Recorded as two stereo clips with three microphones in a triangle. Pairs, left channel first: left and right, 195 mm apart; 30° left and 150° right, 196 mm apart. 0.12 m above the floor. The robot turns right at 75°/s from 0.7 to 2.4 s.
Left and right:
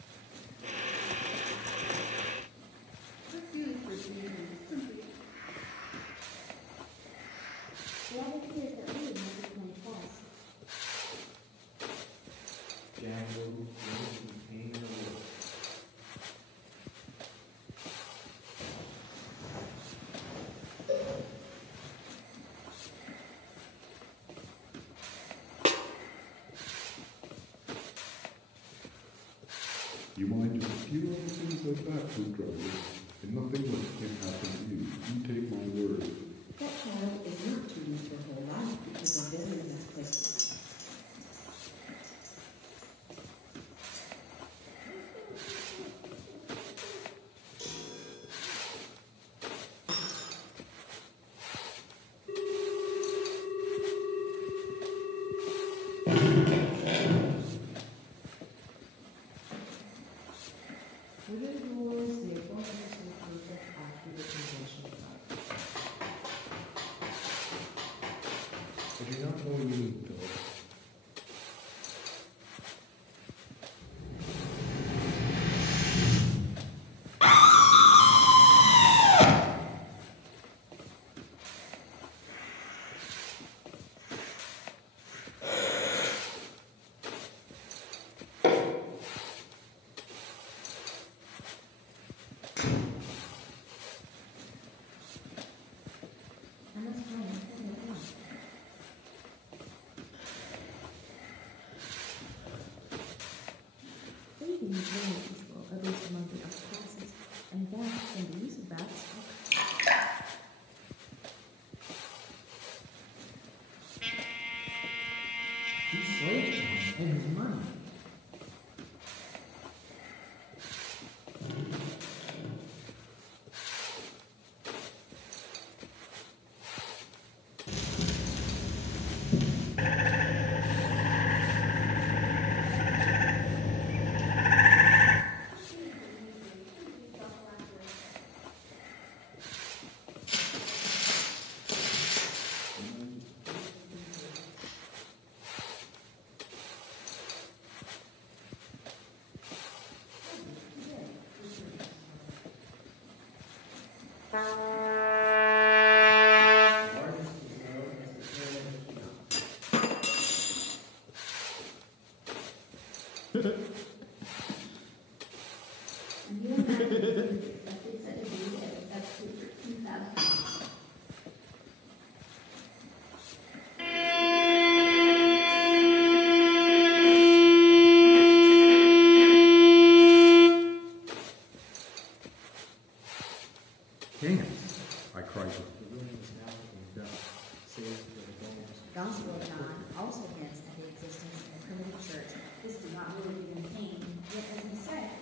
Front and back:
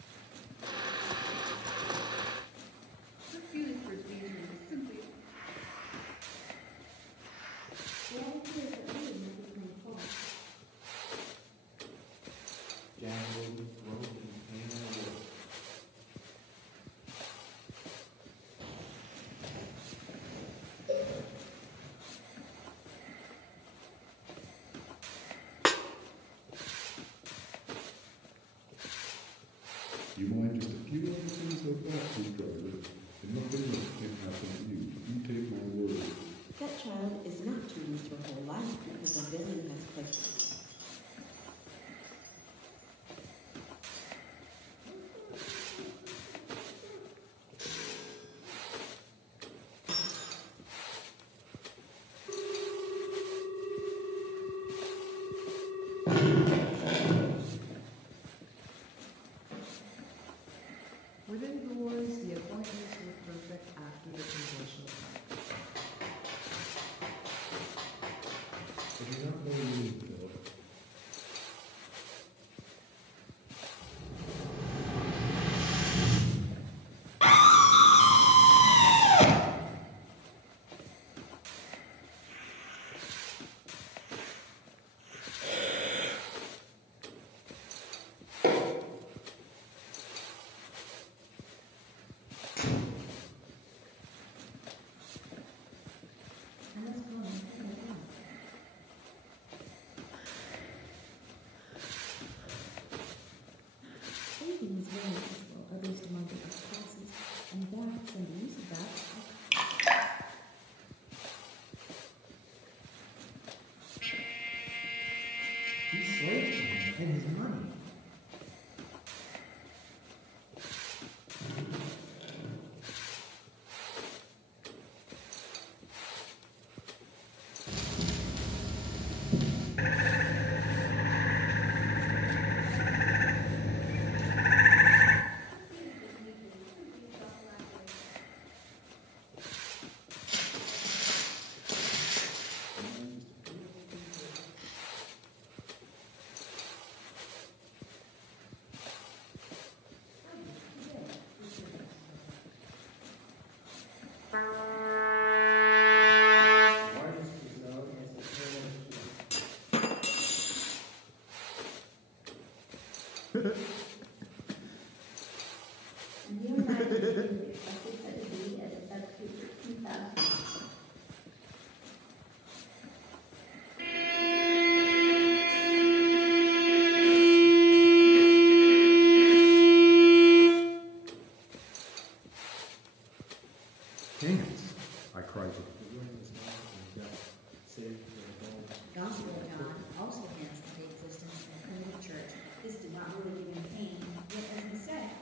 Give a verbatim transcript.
You mind just a few other things like that, Sue Driver, and nothing else can happen to you. You take my word. That child is not to lose her whole life because a villain has placed it. Within doors, the appointments were perfect after the convention night. I do not know what you mean, Philip. I must go. Let me lay down. Bathing is very usual, at least among the upper classes, and baths and the use of baths are These slaves to him and his money. Returned Missus Miller. The largest gazelle has returned as its young. And you and I requested such a duty as a substitute for two thousand dollars. Dance, I cried. The room was now in dusk, save for the bulbs. Gospel of John also hints at the existence in the primitive church. This did not really give him pain, yet as he said,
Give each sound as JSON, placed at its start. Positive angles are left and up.
{"t": 3.3, "sound": "a woman speaking", "azimuth_deg": 25, "distance_m": 2.0}
{"t": 5.1, "sound": "tearing paper", "azimuth_deg": -65, "distance_m": 2.0}
{"t": 8.1, "sound": "a woman speaking", "azimuth_deg": -150, "distance_m": 2.0}
{"t": 13.0, "sound": "a man speaking", "azimuth_deg": -75, "distance_m": 4.5}
{"t": 18.6, "sound": "footsteps", "azimuth_deg": 145, "distance_m": 0.9}
{"t": 20.9, "sound": "a cowbell", "azimuth_deg": -100, "distance_m": 2.5}
{"t": 25.6, "sound": "a snare drum", "azimuth_deg": -60, "distance_m": 0.5}
{"t": 30.2, "sound": "a man speaking", "azimuth_deg": -170, "distance_m": 2.5}
{"t": 36.6, "sound": "a woman speaking", "azimuth_deg": 115, "distance_m": 3.5}
{"t": 39.0, "sound": "a clink", "azimuth_deg": 145, "distance_m": 0.7}
{"t": 44.9, "sound": "a squeak", "azimuth_deg": -145, "distance_m": 1.5}
{"t": 47.6, "sound": "a chime", "azimuth_deg": -160, "distance_m": 4.0}
{"t": 49.9, "sound": "breaking glass", "azimuth_deg": -25, "distance_m": 4.5}
{"t": 52.3, "sound": "a ringtone", "azimuth_deg": 125, "distance_m": 2.5}
{"t": 56.1, "sound": "dripping", "azimuth_deg": -40, "distance_m": 2.5}
{"t": 59.5, "sound": "a snare drum", "azimuth_deg": -15, "distance_m": 6.0}
{"t": 61.3, "sound": "a woman speaking", "azimuth_deg": -65, "distance_m": 1.4}
{"t": 65.5, "sound": "running footsteps", "azimuth_deg": -10, "distance_m": 5.5}
{"t": 69.0, "sound": "a man speaking", "azimuth_deg": -170, "distance_m": 2.0}
{"t": 73.8, "sound": "an explosion", "azimuth_deg": 125, "distance_m": 3.0}
{"t": 77.2, "sound": "a scream", "azimuth_deg": 60, "distance_m": 1.6}
{"t": 82.1, "sound": "tearing paper", "azimuth_deg": 160, "distance_m": 2.0}
{"t": 85.4, "sound": "breathing", "azimuth_deg": 165, "distance_m": 0.8}
{"t": 88.4, "sound": "hammering", "azimuth_deg": -115, "distance_m": 3.0}
{"t": 92.6, "sound": "a gunshot", "azimuth_deg": 65, "distance_m": 1.5}
{"t": 96.7, "sound": "a woman speaking", "azimuth_deg": -155, "distance_m": 2.0}
{"t": 100.1, "sound": "whispering", "azimuth_deg": 115, "distance_m": 1.8}
{"t": 104.4, "sound": "a woman speaking", "azimuth_deg": -20, "distance_m": 1.3}
{"t": 109.5, "sound": "dripping", "azimuth_deg": -65, "distance_m": 1.1}
{"t": 114.0, "sound": "a trumpet", "azimuth_deg": -5, "distance_m": 0.9}
{"t": 115.9, "sound": "a man speaking", "azimuth_deg": -140, "distance_m": 1.9}
{"t": 121.4, "sound": "dripping", "azimuth_deg": 60, "distance_m": 2.0}
{"t": 127.7, "sound": "a thud", "azimuth_deg": 145, "distance_m": 2.5}
{"t": 129.8, "sound": "a bird", "azimuth_deg": 50, "distance_m": 0.7}
{"t": 135.5, "sound": "a woman speaking", "azimuth_deg": -5, "distance_m": 4.5}
{"t": 140.3, "sound": "crumpling", "azimuth_deg": 150, "distance_m": 2.5}
{"t": 142.8, "sound": "a man speaking", "azimuth_deg": 145, "distance_m": 2.5}
{"t": 144.5, "sound": "a camera shutter", "azimuth_deg": -15, "distance_m": 4.5}
{"t": 150.2, "sound": "a woman speaking", "azimuth_deg": -25, "distance_m": 3.5}
{"t": 154.3, "sound": "a trumpet", "azimuth_deg": 45, "distance_m": 1.3}
{"t": 156.8, "sound": "a man speaking", "azimuth_deg": -35, "distance_m": 7.5}
{"t": 159.3, "sound": "a clunk", "azimuth_deg": 60, "distance_m": 0.6}
{"t": 163.3, "sound": "laughter", "azimuth_deg": 80, "distance_m": 1.1}
{"t": 166.2, "sound": "a woman speaking", "azimuth_deg": -65, "distance_m": 5.0}
{"t": 170.2, "sound": "breaking glass", "azimuth_deg": -25, "distance_m": 6.5}
{"t": 173.8, "sound": "a violin", "azimuth_deg": -175, "distance_m": 1.0}
{"t": 184.2, "sound": "a man speaking", "azimuth_deg": -20, "distance_m": 1.6}
{"t": 185.8, "sound": "a man speaking", "azimuth_deg": -145, "distance_m": 1.5}
{"t": 188.9, "sound": "a woman speaking", "azimuth_deg": -165, "distance_m": 2.5}
{"t": 192.6, "sound": "a woman speaking", "azimuth_deg": -110, "distance_m": 3.5}